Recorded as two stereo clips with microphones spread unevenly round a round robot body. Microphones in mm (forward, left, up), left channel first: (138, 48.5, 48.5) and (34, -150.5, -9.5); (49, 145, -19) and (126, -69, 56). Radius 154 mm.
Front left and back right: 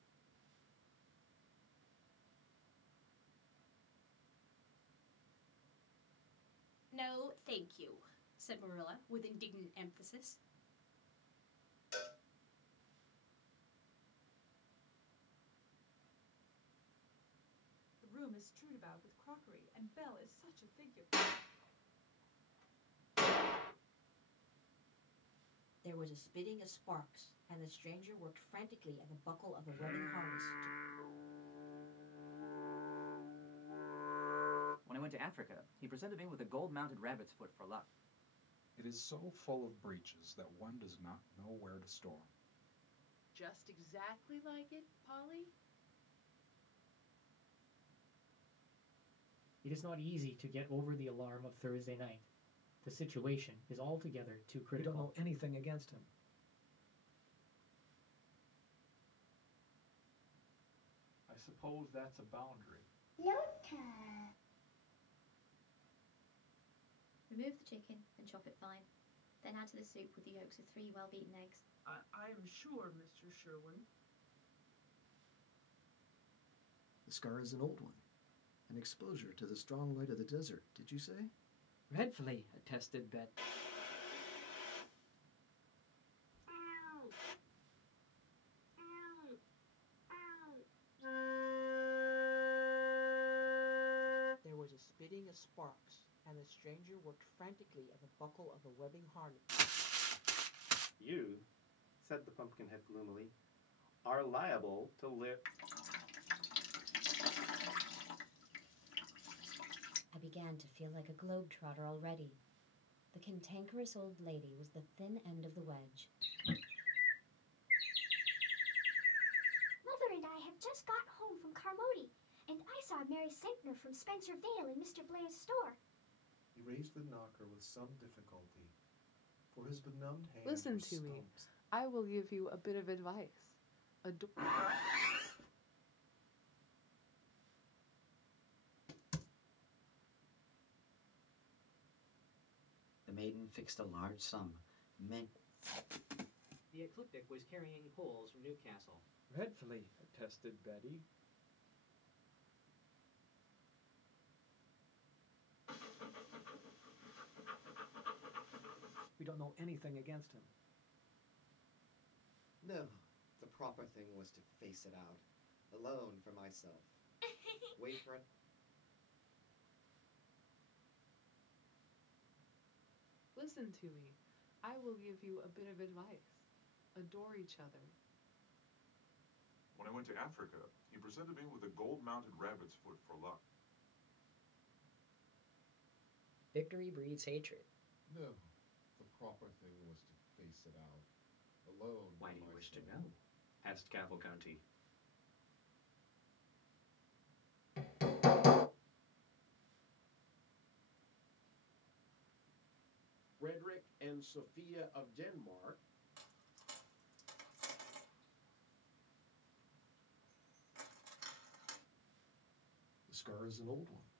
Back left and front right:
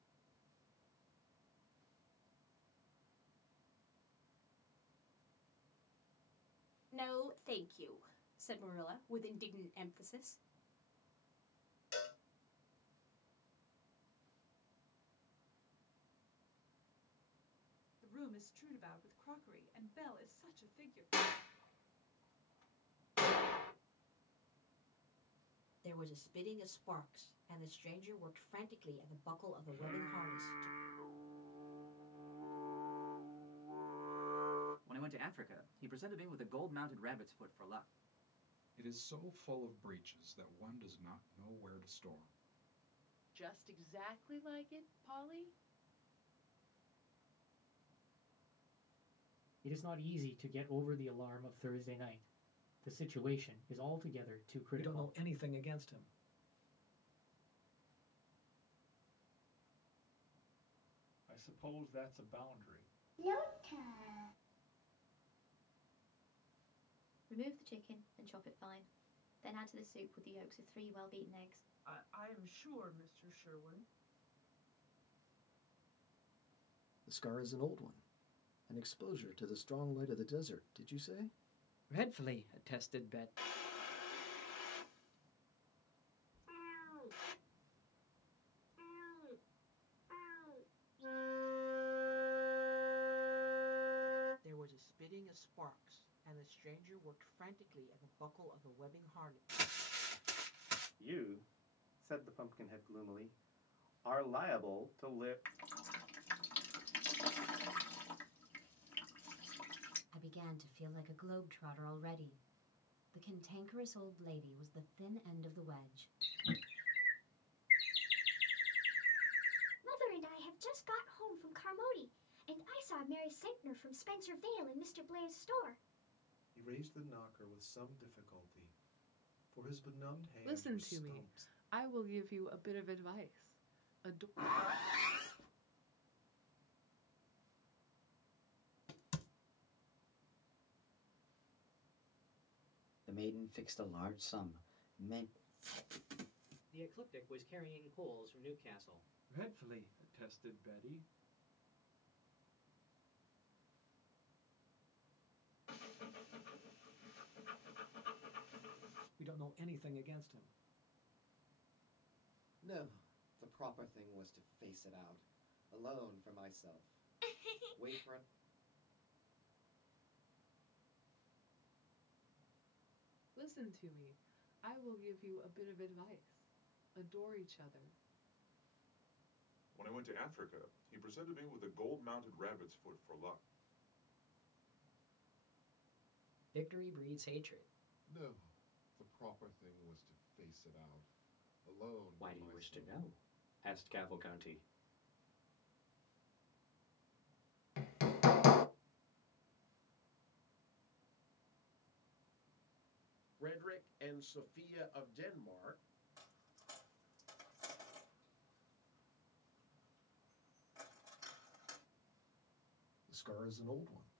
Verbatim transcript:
No, thank you, said Marilla with indignant emphasis. The room is strewn about with crockery, and Belle is such a figure. There was a spitting of sparks, and the stranger worked frantically at the buckle of the running harness. When I went to Africa, he presented me with a gold-mounted rabbit's foot for luck. It is so full of breeches that one does not know where to store. Just exactly like it, Polly? It is not easy to get over the alarm of Thursday night. The situation is altogether too critical. We don't know anything against him. I suppose that's a boundary. Lota. Remove the chicken and chop it fine. Then add to the soup with the yolks of three well-beaten eggs. I, I am sure, Mister Sherwin. The scar is an old one. An exposure to the strong light of the desert, did you say? Dreadfully, attested Bet. There was a spitting of sparks, and the stranger worked frantically at the buckle of the webbing harness. You, said the Pumpkinhead gloomily, are liable to live... I began to feel like a globetrotter already. The cantankerous old lady was the thin end of the wedge. Mother and I have just got home from Carmody, and I saw Mary Sentner from Spencer Vale in Mister Blair's store. He raised the knocker with some difficulty, for his benumbed hand Listen to stumped. me. I will give you a bit of advice. Ador- The maiden fixed a large sum. Meant the ecliptic was carrying coals from Newcastle. Dreadfully, attested Betty. We don't know anything against him. No, the proper thing was to face it out. Alone for myself. Wait for it. Listen to me. I will give you a bit of advice. Adore each other. When I went to Africa, he presented me with a gold-mounted rabbit's foot for luck. Victory breeds hatred. No, the proper thing was to face it out. Alone. Why do you wish to know? asked Cavalcanti. Frederick and Sophia of Denmark The scar is an old one.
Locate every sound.
6.9 s a woman speaking: 55° left, 1.0 m
11.9 s a cowbell: 75° left, 1.3 m
18.0 s a woman speaking: 80° left, 1.4 m
21.1 s a gunshot: 170° left, 1.2 m
25.8 s a woman speaking: 140° left, 1.1 m
29.7 s singing: 5° left, 1.0 m
34.9 s a man speaking: 55° right, 0.9 m
38.8 s a man speaking: 30° right, 1.0 m
43.4 s a woman speaking: 40° left, 0.9 m
49.6 s a man speaking: 165° right, 0.5 m
54.8 s a man speaking: 110° left, 0.9 m
61.3 s a man speaking: 165° left, 1.4 m
63.2 s a child speaking: straight ahead, 0.9 m
67.3 s a woman speaking: 75° left, 0.9 m
71.8 s a woman speaking: 105° right, 1.1 m
77.1 s a man speaking: 80° left, 0.6 m
81.9 s a man speaking: 105° left, 0.5 m
83.4 s a drawer: 110° left, 1.0 m
86.3 s a cat meowing: 145° right, 0.8 m
91.0 s a flute: 150° right, 0.9 m
94.4 s a woman speaking: 20° right, 0.6 m
99.5 s crumpling: 95° right, 0.5 m
101.0 s a man speaking: 35° left, 1.0 m
105.5 s dripping: 60° left, 0.9 m
110.1 s a woman speaking: 85° right, 0.8 m
116.2 s a bird: 120° left, 1.0 m
119.8 s a woman speaking: 100° left, 1.0 m
126.5 s a man speaking: 165° left, 1.1 m
130.4 s a woman speaking: 25° right, 0.5 m
134.4 s a zipper: 165° left, 0.9 m
138.9 s a crack: 80° left, 1.4 m
143.1 s a man speaking: 55° left, 1.1 m
145.3 s tape being pulled: 35° right, 0.7 m
146.7 s a man speaking: 160° left, 1.4 m
149.3 s a man speaking: 65° right, 0.6 m
155.7 s breathing: 60° left, 1.1 m
159.2 s a man speaking: 145° right, 0.6 m
162.6 s a man speaking: 10° left, 1.0 m
167.2 s a giggle: 90° left, 0.6 m
173.4 s a woman speaking: 80° right, 0.9 m
179.8 s a man speaking: 85° left, 1.2 m
186.5 s a man speaking: 100° right, 0.7 m
188.1 s a man speaking: 140° left, 1.1 m
192.2 s a man speaking: 60° left, 0.9 m
197.8 s hammering: 105° left, 0.6 m
203.4 s a man speaking: 130° left, 0.7 m
206.2 s a dropped coin: 150° right, 0.6 m
213.1 s a man speaking: 160° right, 1.1 m